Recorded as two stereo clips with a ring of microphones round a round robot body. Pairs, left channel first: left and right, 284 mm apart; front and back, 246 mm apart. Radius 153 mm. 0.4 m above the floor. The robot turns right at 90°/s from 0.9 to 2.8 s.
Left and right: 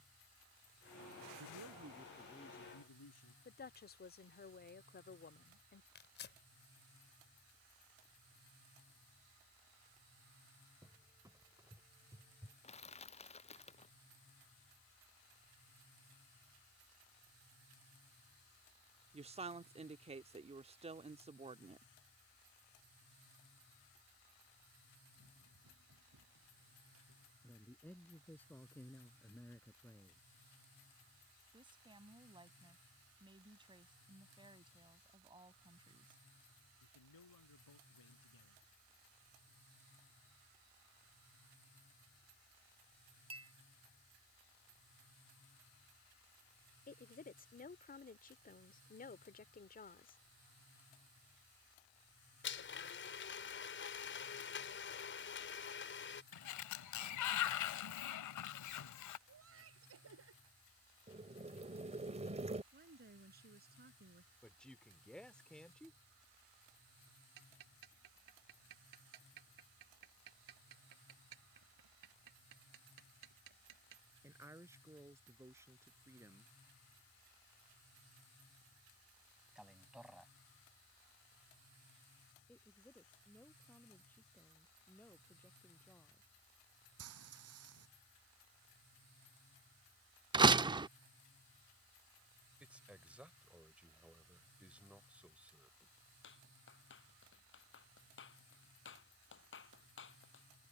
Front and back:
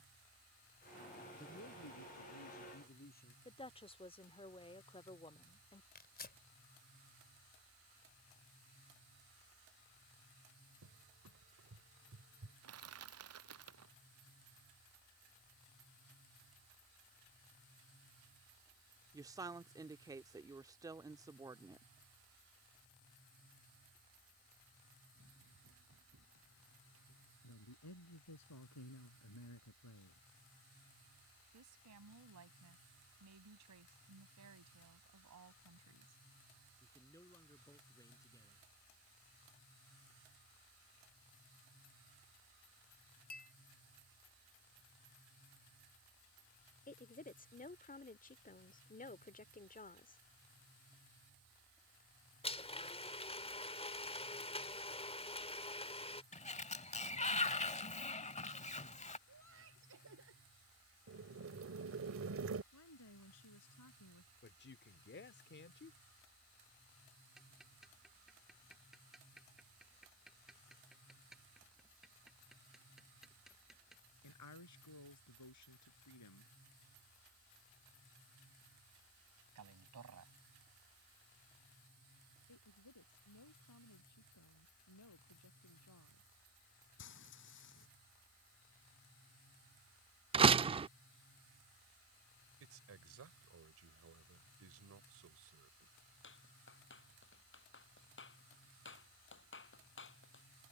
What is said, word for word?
The Duchess was in her way a clever woman, and Your silence indicates that you are still insubordinate. When the edge of this volcano, America flows. This family likeness may be traced in the fairy tales of all countries. We can no longer both reign together. It exhibits no prominent cheekbones, no projecting jaws. One day when she was talking with... But you can guess, can't you? An Irish girl's devotion to freedom. Calentorra. It exhibits no prominent cheekbones, no projecting jaws. Its exact origin, however, is not so certain.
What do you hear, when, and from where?
1.4 s a man speaking: 75° right; by 3.4 s 50° left
3.5 s a woman speaking: 55° left
6.0 s tearing paper: 45° left
10.8 s a cupboard door: 170° right
12.6 s crushing: 160° left
19.1 s a woman speaking: 125° right
25.1 s running footsteps: 135° right
27.4 s a man speaking: 5° left
31.5 s a woman speaking: 165° right
36.8 s a man speaking: 75° left
43.3 s a clink: 30° right
46.9 s a woman speaking: 40° left
52.4 s a blender: 60° left
56.3 s a sliding door: 65° left
59.3 s laughter: 135° right
61.1 s boiling: 155° right
62.7 s a woman speaking: 30° right
64.4 s a man speaking: 5° left
67.4 s ticking: 90° right
74.2 s a woman speaking: 10° right
79.5 s a man speaking: 175° right
82.5 s a woman speaking: 5° left
87.0 s frying: 50° right
90.3 s a door slam: 145° right
92.6 s a man speaking: 175° right
96.2 s a clap: 40° left